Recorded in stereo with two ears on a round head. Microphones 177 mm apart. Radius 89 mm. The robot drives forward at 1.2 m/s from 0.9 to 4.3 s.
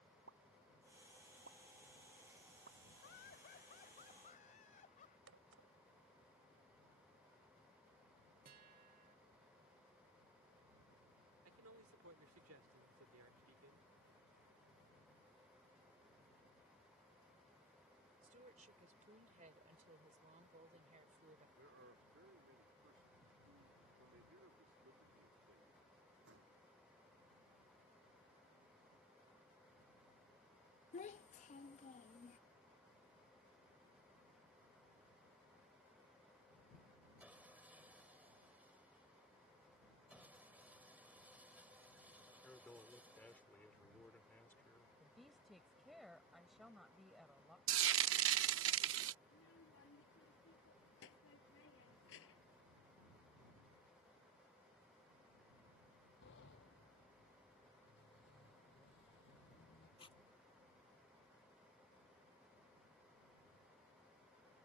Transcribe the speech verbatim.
I can only support your suggestions, said the Archdeacon. Stuart shook his plumed head until his long golden hair flew back. There are very many persons who, when they hear of this liberty of faith, Michigan. Arabella looked casually at her lord and master. If the beast takes care, I shall not be at a loss.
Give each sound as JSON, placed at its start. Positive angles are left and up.
{"t": 0.3, "sound": "a pop", "side_deg": -60}
{"t": 3.0, "sound": "laughter", "side_deg": 60}
{"t": 5.3, "sound": "a crack", "side_deg": -70}
{"t": 8.4, "sound": "a guitar", "side_deg": -45}
{"t": 11.4, "sound": "a man speaking", "side_deg": -75}
{"t": 18.2, "sound": "a woman speaking", "side_deg": -40}
{"t": 21.6, "sound": "a man speaking", "side_deg": -65}
{"t": 26.3, "sound": "a gunshot", "side_deg": -60}
{"t": 30.9, "sound": "a child speaking", "side_deg": 35}
{"t": 37.2, "sound": "sawing", "side_deg": -5}
{"t": 42.4, "sound": "a man speaking", "side_deg": 10}
{"t": 45.0, "sound": "a woman speaking", "side_deg": 0}
{"t": 47.7, "sound": "frying", "side_deg": -65}
{"t": 49.2, "sound": "a child speaking", "side_deg": 60}
{"t": 56.2, "sound": "a sliding door", "side_deg": 60}
{"t": 60.0, "sound": "a zipper", "side_deg": 25}